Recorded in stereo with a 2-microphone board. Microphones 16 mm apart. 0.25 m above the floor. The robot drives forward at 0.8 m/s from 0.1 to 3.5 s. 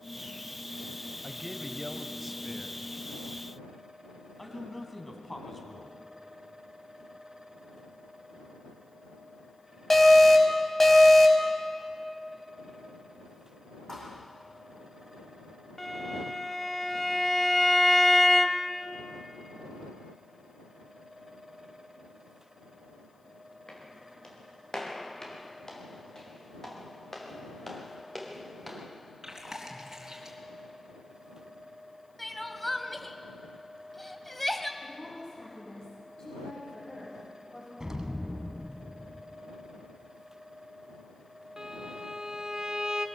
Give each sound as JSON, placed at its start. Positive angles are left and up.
{"t": 1.2, "sound": "a man speaking", "side_deg": -5, "distance_m": 0.9}
{"t": 4.4, "sound": "a man speaking", "side_deg": 5, "distance_m": 2.5}
{"t": 9.9, "sound": "an alarm", "side_deg": 15, "distance_m": 2.0}
{"t": 13.9, "sound": "a thud", "side_deg": 35, "distance_m": 6.0}
{"t": 15.8, "sound": "a violin", "side_deg": 10, "distance_m": 1.2}
{"t": 23.7, "sound": "footsteps", "side_deg": 55, "distance_m": 5.0}
{"t": 29.2, "sound": "chewing", "side_deg": -35, "distance_m": 3.0}
{"t": 32.2, "sound": "crying", "side_deg": 10, "distance_m": 1.2}
{"t": 34.8, "sound": "a woman speaking", "side_deg": 65, "distance_m": 8.0}
{"t": 37.8, "sound": "an explosion", "side_deg": -45, "distance_m": 1.1}
{"t": 41.6, "sound": "a violin", "side_deg": -55, "distance_m": 1.1}